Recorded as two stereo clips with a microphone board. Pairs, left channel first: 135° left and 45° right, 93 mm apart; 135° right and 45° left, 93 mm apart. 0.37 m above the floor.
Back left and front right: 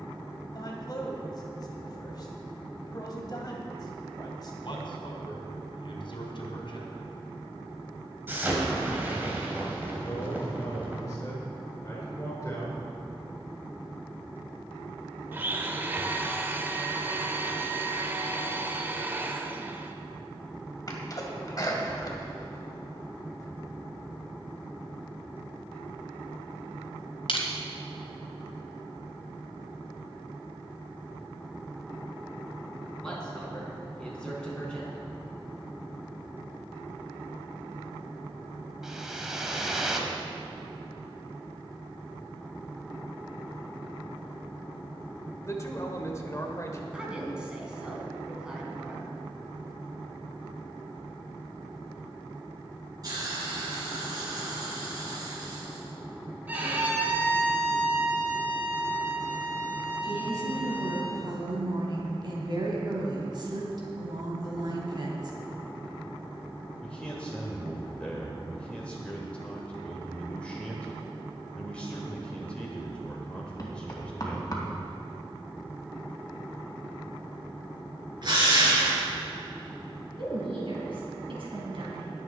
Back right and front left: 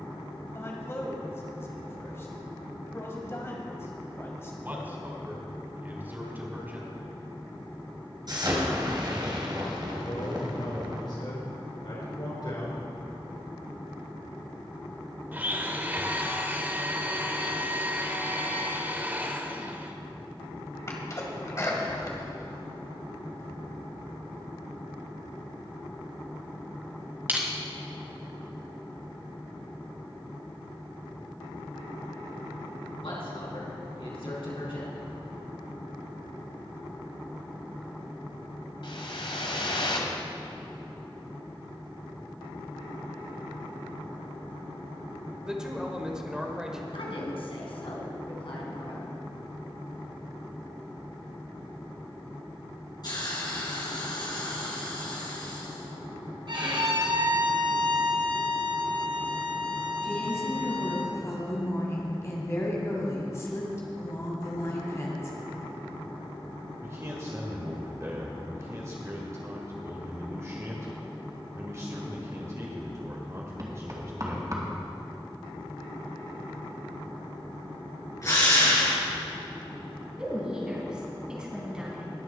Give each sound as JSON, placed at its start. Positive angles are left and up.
{"t": 0.6, "sound": "a man speaking", "azimuth_deg": 170, "distance_m": 2.5}
{"t": 4.6, "sound": "a man speaking", "azimuth_deg": 115, "distance_m": 2.5}
{"t": 8.3, "sound": "an explosion", "azimuth_deg": 20, "distance_m": 2.0}
{"t": 10.0, "sound": "a man speaking", "azimuth_deg": -165, "distance_m": 4.5}
{"t": 15.3, "sound": "a blender", "azimuth_deg": 0, "distance_m": 0.9}
{"t": 20.9, "sound": "a sneeze", "azimuth_deg": 175, "distance_m": 2.0}
{"t": 27.3, "sound": "crushing", "azimuth_deg": 115, "distance_m": 1.8}
{"t": 33.0, "sound": "a man speaking", "azimuth_deg": -145, "distance_m": 4.0}
{"t": 38.8, "sound": "a whoosh", "azimuth_deg": -130, "distance_m": 1.4}
{"t": 45.4, "sound": "a man speaking", "azimuth_deg": 125, "distance_m": 1.4}
{"t": 46.9, "sound": "a woman speaking", "azimuth_deg": -125, "distance_m": 3.0}
{"t": 53.0, "sound": "a hiss", "azimuth_deg": -95, "distance_m": 4.5}
{"t": 56.5, "sound": "a violin", "azimuth_deg": 25, "distance_m": 2.5}
{"t": 60.0, "sound": "a woman speaking", "azimuth_deg": -80, "distance_m": 2.5}
{"t": 66.8, "sound": "a man speaking", "azimuth_deg": 65, "distance_m": 1.6}
{"t": 73.6, "sound": "knocking", "azimuth_deg": 90, "distance_m": 2.5}
{"t": 78.2, "sound": "a drill", "azimuth_deg": -85, "distance_m": 4.5}
{"t": 80.2, "sound": "a woman speaking", "azimuth_deg": -35, "distance_m": 4.0}